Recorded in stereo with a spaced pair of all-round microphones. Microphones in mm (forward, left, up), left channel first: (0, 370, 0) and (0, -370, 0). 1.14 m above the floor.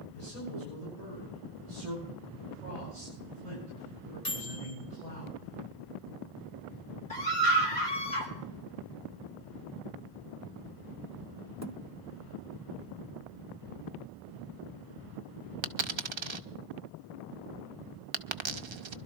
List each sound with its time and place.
0.1 s a man speaking: 55° left (ahead or behind), 8 m
4.2 s a microwave: 70° left (ahead or behind), 3.5 m
7.1 s a scream: 70° left (ahead or behind), 3 m
11.6 s a thud: 20° left (ahead or behind), 0.9 m
15.6 s a dropped coin: 40° right (ahead or behind), 0.6 m